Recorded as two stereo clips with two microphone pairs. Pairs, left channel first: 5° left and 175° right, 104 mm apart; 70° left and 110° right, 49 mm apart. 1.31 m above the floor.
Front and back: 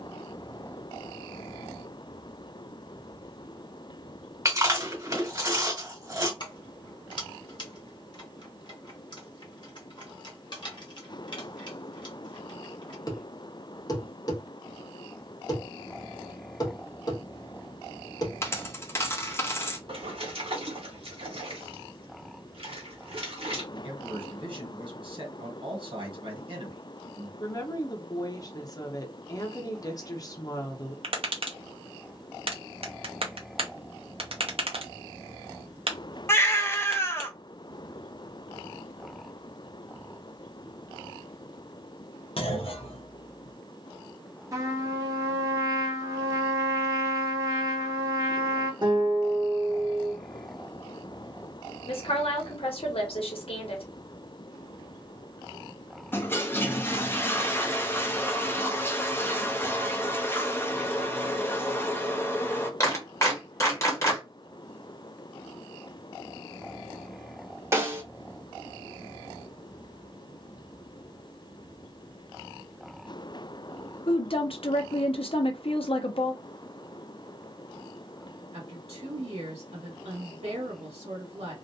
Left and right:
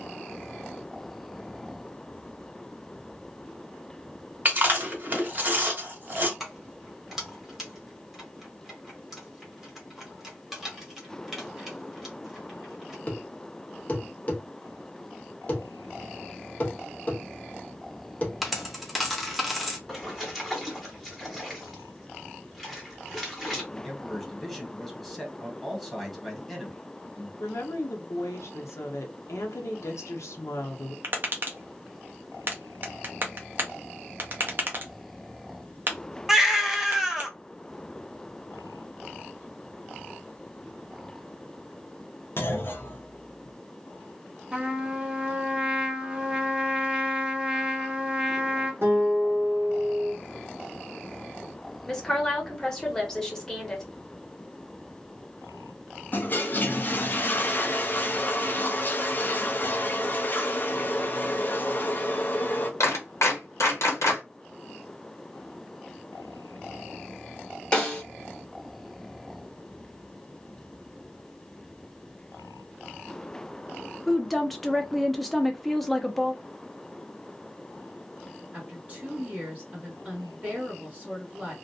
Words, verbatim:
Emperor's division was beset on all sides by the enemy. Remembering the boyishness of it, Anthony Dexter smiled. Miss Carlyle compressed her lips as she scanned it. Food dumped directly into stomach feels like a ball. After two years of an unbearable sort of life,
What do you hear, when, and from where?
4.5 s chewing: 135° right, 1.4 m
6.4 s keys jangling: 30° right, 1.0 m
13.1 s a thud: 25° left, 0.7 m
18.4 s a dropped coin: 30° right, 0.6 m
19.9 s a splash: 165° left, 1.0 m
23.7 s a man speaking: 160° left, 1.4 m
27.4 s a woman speaking: 55° left, 0.8 m
31.0 s tapping: 155° right, 0.6 m
36.3 s a baby crying: 40° right, 0.5 m
42.4 s a clunk: 30° left, 0.6 m
44.5 s a trumpet: 155° right, 0.7 m
48.8 s a guitar: 140° right, 1.1 m
51.9 s a woman speaking: 10° right, 1.0 m
56.1 s a toilet flushing: 60° left, 0.5 m
62.8 s a clap: 65° left, 1.0 m
67.7 s a snare drum: 140° left, 1.1 m
74.1 s a woman speaking: 20° right, 0.6 m
78.5 s a woman speaking: 170° right, 1.1 m